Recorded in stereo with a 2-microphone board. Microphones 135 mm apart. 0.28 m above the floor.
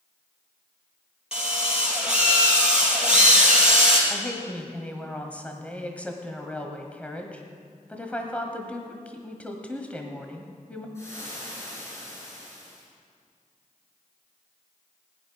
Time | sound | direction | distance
1.3 | a drill | 5° right (ahead or behind) | 3 m
4.1 | a woman speaking | 10° left (ahead or behind) | 1.6 m
10.9 | frying | 20° left (ahead or behind) | 5.5 m